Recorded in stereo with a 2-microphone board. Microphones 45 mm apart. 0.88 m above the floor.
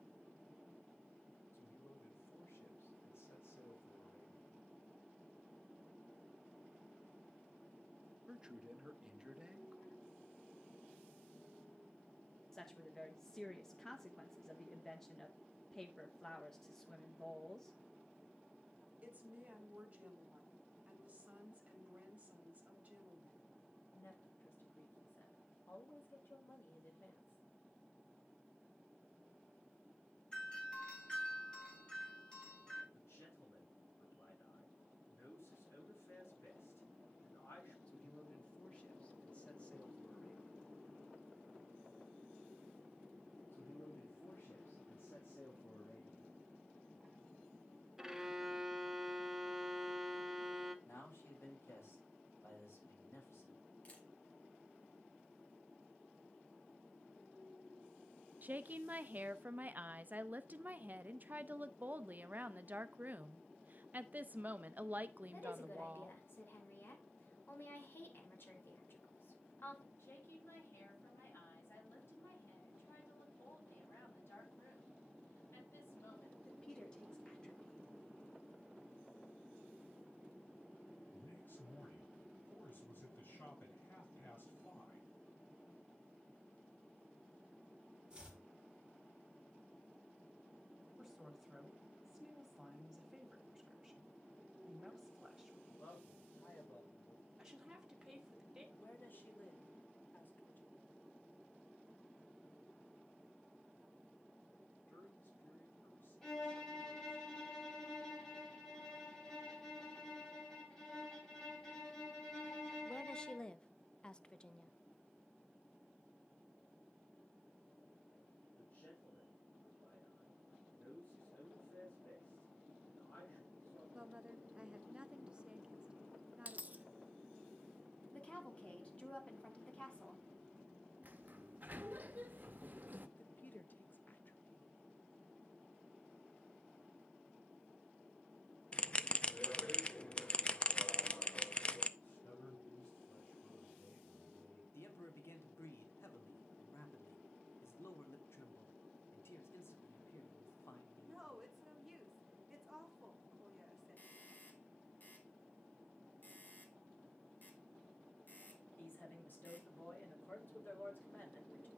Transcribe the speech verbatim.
So we loaded four ships and set sail for Arabia. Gertrude and her injured ankle. Such were the very serious consequences of the invention of paper flowers to swim in bowls. Its men were gentlemen, and the sons and grandsons of gentlemen. Never trusted Greekly said, always get your money in advance. Gentlemen, replied I, knows his own affairs best, and I shall... So he loaded four ships and set sail for Arabia. So he loaded four ships and set sail for Arabia. Now she had been kissed by this magnificent. Shaking my hair from my eyes, I lifted my head and tried to look boldly around the dark room. At this moment, a light gleamed on the wall. That is a good idea, said Henriette. Only I hate amateur theatricals. I'll... Shaking my hair from my eyes, I lifted my head and tried to look boldly around the dark room. At this moment, that Peter takes atropine. Next morning, Horace was at the shop at half past five. For sore throat, snail slime is a favorite prescription. And mouse flesh would be lovely. I have lovely. I shall have to pay for the date. Where does she live? Asked Richard. During this period, her Where does she live? Asked Virginia. The gentleman, replied I, knows his own affairs best, and I shall... Well, Mother, I have nothing to say against it. Not a word. The cavalcade drew up in front of the castle. That Peter takes atropine. Stubborn beast flesh rose daily. The emperor began to breathe heavily and rapidly. His lower lip trembled, and tears instantly appeared in his fine face. No, it's no use. It's awful, Kolya said. These having bestowed the boy in accordance with their lord's commandment, were to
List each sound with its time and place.
1.5 s a man speaking: 75° left (ahead or behind), 3.5 m
8.3 s a man speaking: 15° right (ahead or behind), 0.9 m
12.5 s a woman speaking: 10° left (ahead or behind), 1.0 m
19.0 s a woman speaking: 35° right (ahead or behind), 3 m
23.9 s a woman speaking: 60° left (ahead or behind), 1.5 m
30.3 s a doorbell: 20° left (ahead or behind), 4 m
32.9 s a man speaking: 70° left (ahead or behind), 7.5 m
37.9 s a man speaking: 25° left (ahead or behind), 1.4 m
43.5 s a man speaking: 65° left (ahead or behind), 1.7 m
48.0 s a violin: 10° right (ahead or behind), 0.9 m
50.9 s a man speaking: 75° left (ahead or behind), 5.5 m
53.9 s a camera shutter: 35° left (ahead or behind), 3 m
58.4 s a woman speaking: 45° right (ahead or behind), 0.7 m
65.3 s a woman speaking: 55° left (ahead or behind), 3 m
70.0 s a woman speaking: 70° left (ahead or behind), 7 m
76.5 s a woman speaking: 20° left (ahead or behind), 2 m
81.1 s a man speaking: 45° left (ahead or behind), 8 m
88.1 s chopping: 20° right (ahead or behind), 3 m
91.0 s a woman speaking: 15° right (ahead or behind), 1.6 m
95.7 s a man speaking: 50° left (ahead or behind), 3 m
97.4 s a woman speaking: 15° right (ahead or behind), 2.5 m
98.8 s a woman speaking: 50° left (ahead or behind), 2 m
104.9 s a man speaking: 50° left (ahead or behind), 7.5 m
106.2 s a violin: 10° left (ahead or behind), 4 m
112.8 s a woman speaking: 20° left (ahead or behind), 0.6 m
118.6 s a man speaking: 40° left (ahead or behind), 4.5 m
123.9 s a woman speaking: 25° right (ahead or behind), 0.7 m
126.5 s a dropped coin: 40° right (ahead or behind), 0.6 m
128.1 s a woman speaking: 30° left (ahead or behind), 2 m
131.0 s a sliding door: 45° right (ahead or behind), 0.7 m
133.2 s a woman speaking: 45° left (ahead or behind), 0.7 m
138.7 s a bell: 25° left (ahead or behind), 0.5 m
142.0 s a man speaking: 55° left (ahead or behind), 4.5 m
144.7 s a man speaking: 75° left (ahead or behind), 1.7 m
151.1 s a woman speaking: 5° right (ahead or behind), 2.5 m
154.0 s a doorbell: 45° left (ahead or behind), 2.5 m
158.8 s a man speaking: 50° left (ahead or behind), 3.5 m